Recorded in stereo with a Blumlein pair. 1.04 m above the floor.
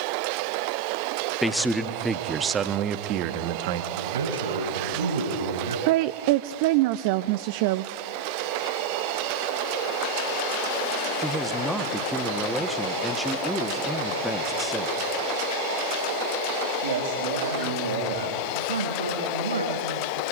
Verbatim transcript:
Spacesuited figure suddenly appeared in the tank. Pray, explain yourself, Mister Show. She has not the human relation, and she is in the best sense.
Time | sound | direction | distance
1.4 | a man speaking | straight ahead | 1.9 m
3.9 | a man speaking | 70° right | 7.5 m
5.9 | a woman speaking | 50° right | 0.7 m
11.2 | a man speaking | straight ahead | 1.9 m
16.8 | a man speaking | 65° right | 5 m
18.6 | a woman speaking | 70° right | 8 m